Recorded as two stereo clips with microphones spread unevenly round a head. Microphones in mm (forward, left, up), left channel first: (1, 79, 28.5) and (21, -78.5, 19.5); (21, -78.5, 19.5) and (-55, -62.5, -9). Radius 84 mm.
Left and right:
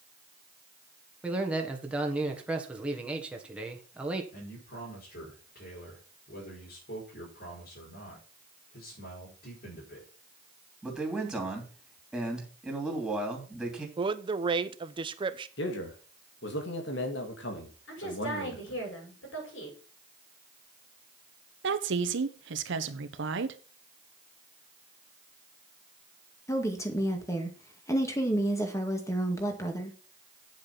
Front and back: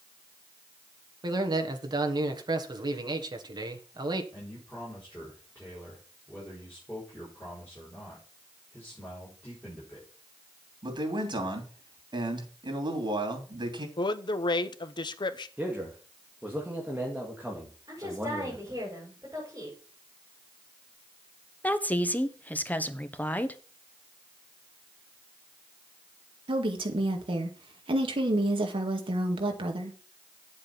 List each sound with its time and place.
1.2 s a man speaking: 165° right, 1.5 m
4.3 s a man speaking: 70° left, 5.5 m
10.8 s a man speaking: 175° right, 3 m
14.0 s a man speaking: 20° right, 0.9 m
15.6 s a man speaking: 85° left, 2.5 m
17.9 s a woman speaking: 95° left, 6.5 m
21.6 s a woman speaking: 85° right, 1.3 m
26.5 s a woman speaking: 170° left, 2.0 m